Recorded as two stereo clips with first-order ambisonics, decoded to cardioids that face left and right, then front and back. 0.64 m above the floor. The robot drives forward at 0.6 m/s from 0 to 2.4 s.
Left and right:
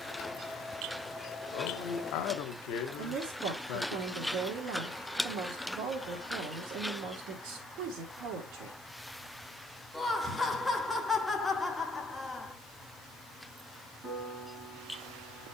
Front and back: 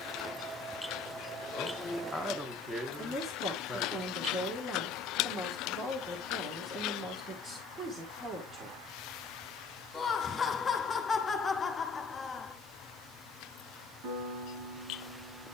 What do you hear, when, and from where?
1.5 s a man speaking: 60° left, 1.0 m; by 4.0 s 95° left, 1.0 m
3.0 s a woman speaking: 110° right, 1.8 m
9.9 s laughter: 15° left, 0.9 m
14.0 s a piano: 165° right, 5.5 m